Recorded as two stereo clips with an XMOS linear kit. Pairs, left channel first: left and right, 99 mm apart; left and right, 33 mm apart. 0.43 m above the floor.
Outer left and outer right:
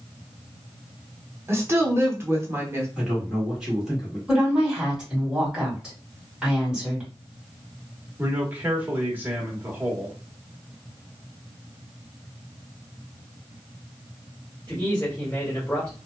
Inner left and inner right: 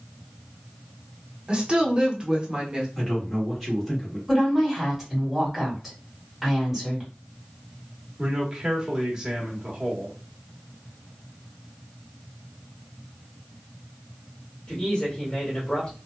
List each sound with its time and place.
1.5 s a woman speaking: 25° right (ahead or behind), 0.8 m
3.0 s a man speaking: 5° right (ahead or behind), 1.3 m
4.3 s a woman speaking: 10° right (ahead or behind), 1.7 m
8.2 s a man speaking: 20° right (ahead or behind), 1.1 m
14.7 s a man speaking: 20° left (ahead or behind), 1.4 m